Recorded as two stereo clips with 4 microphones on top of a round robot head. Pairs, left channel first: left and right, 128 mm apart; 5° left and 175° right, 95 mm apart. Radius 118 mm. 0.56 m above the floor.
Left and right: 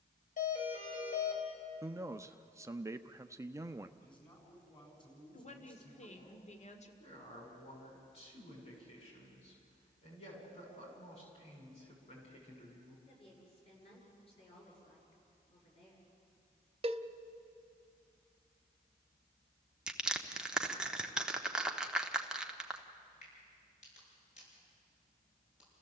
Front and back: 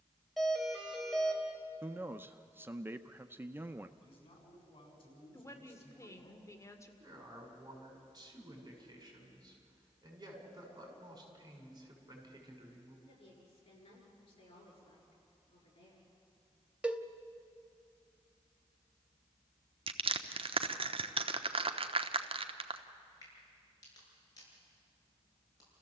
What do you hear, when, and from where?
0.4 s a doorbell: 95° left, 5 m
1.8 s a man speaking: 130° right, 0.7 m
4.0 s a man speaking: 35° left, 7 m
5.3 s a woman speaking: 65° left, 2 m
7.0 s a man speaking: 135° left, 7 m
13.1 s a woman speaking: 45° left, 8 m
16.8 s a cowbell: 100° right, 0.9 m
19.9 s crushing: 175° right, 1.1 m
23.2 s a crack: 55° left, 8.5 m